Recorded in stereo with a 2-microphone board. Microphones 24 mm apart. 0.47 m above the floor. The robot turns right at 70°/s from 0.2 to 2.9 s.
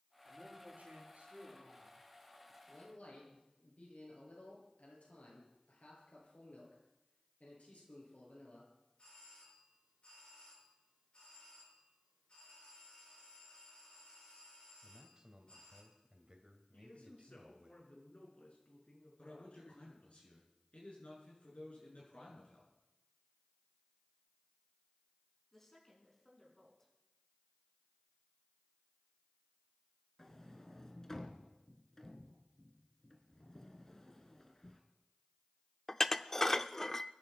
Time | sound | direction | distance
0.2 | a man speaking | 135° right | 7 m
2.7 | a man speaking | 55° left (ahead or behind) | 9 m
9.0 | a doorbell | 40° left (ahead or behind) | 9 m
14.8 | a man speaking | 30° right (ahead or behind) | 1.9 m
16.7 | a man speaking | 65° left (ahead or behind) | 5.5 m
19.2 | a man speaking | 50° left (ahead or behind) | 7.5 m
25.5 | a woman speaking | 15° left (ahead or behind) | 5.5 m
30.2 | a sliding door | 15° left (ahead or behind) | 2 m
35.9 | dishes clattering | 15° left (ahead or behind) | 0.6 m